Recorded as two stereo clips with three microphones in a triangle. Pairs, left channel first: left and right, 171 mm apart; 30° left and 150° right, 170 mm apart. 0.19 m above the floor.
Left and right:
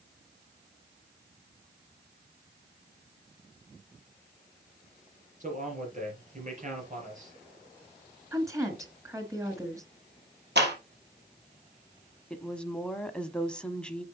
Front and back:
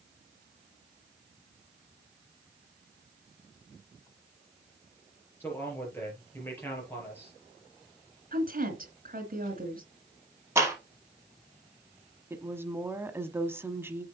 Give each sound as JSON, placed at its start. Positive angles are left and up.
{"t": 5.4, "sound": "a man speaking", "azimuth_deg": -50, "distance_m": 5.0}
{"t": 8.3, "sound": "a woman speaking", "azimuth_deg": -160, "distance_m": 2.5}
{"t": 10.6, "sound": "a clap", "azimuth_deg": -75, "distance_m": 4.0}
{"t": 12.3, "sound": "a woman speaking", "azimuth_deg": 165, "distance_m": 1.0}